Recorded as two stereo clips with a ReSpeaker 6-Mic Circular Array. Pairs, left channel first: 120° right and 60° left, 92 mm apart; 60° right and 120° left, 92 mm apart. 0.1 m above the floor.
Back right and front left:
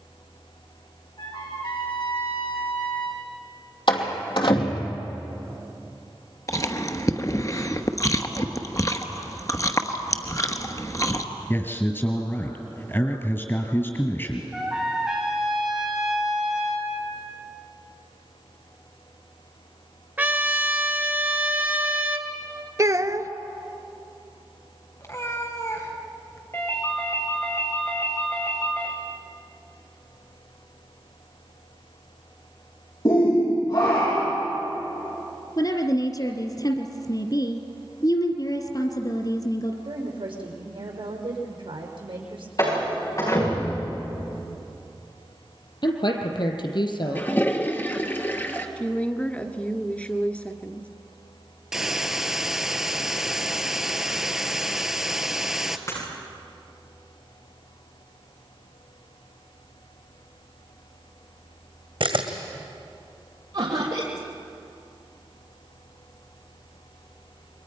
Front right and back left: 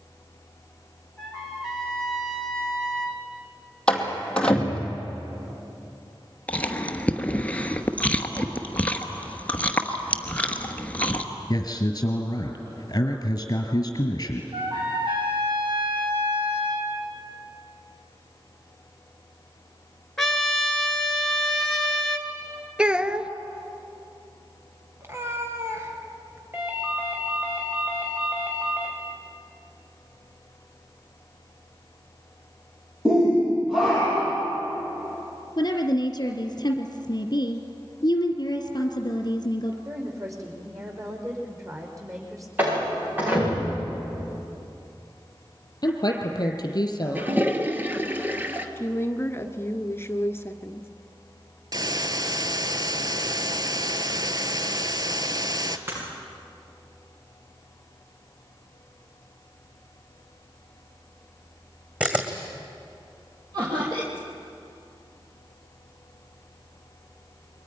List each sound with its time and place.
1.2 s a trumpet: 145° right, 3.5 m
3.9 s a door slam: 140° right, 2.5 m
6.5 s chewing: 125° right, 1.2 m
11.5 s a man speaking: 65° right, 1.5 m
14.5 s a trumpet: 145° left, 4 m
20.2 s a trumpet: 20° left, 1.5 m
22.8 s a child speaking: 45° left, 0.8 m
25.0 s a cat meowing: 175° right, 4 m
26.5 s a ringtone: straight behind, 4 m
33.0 s a shout: 155° right, 4 m
35.6 s a woman speaking: 85° right, 2 m
39.9 s a woman speaking: 70° left, 5 m
42.6 s a door slam: 170° right, 9 m
45.8 s a woman speaking: 100° right, 3 m
47.1 s a toilet flushing: straight behind, 1.6 m
48.8 s a woman speaking: 65° right, 1.1 m
51.7 s a hiss: 145° left, 1.0 m
55.9 s breaking glass: 175° right, 10 m
62.0 s a camera shutter: 45° left, 2 m
63.5 s laughter: 85° left, 3 m